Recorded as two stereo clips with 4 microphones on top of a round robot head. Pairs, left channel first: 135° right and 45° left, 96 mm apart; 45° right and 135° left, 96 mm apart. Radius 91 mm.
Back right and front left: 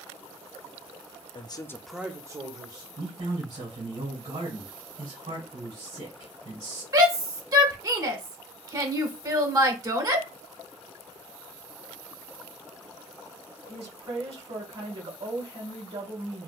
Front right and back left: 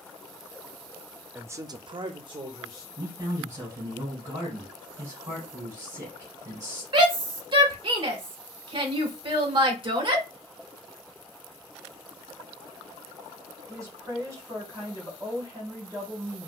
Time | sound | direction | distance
1.4 | a man speaking | 155° right | 0.7 m
3.0 | a man speaking | 75° left | 2.5 m
6.9 | a shout | 95° left | 1.3 m
13.7 | a woman speaking | 75° left | 2.5 m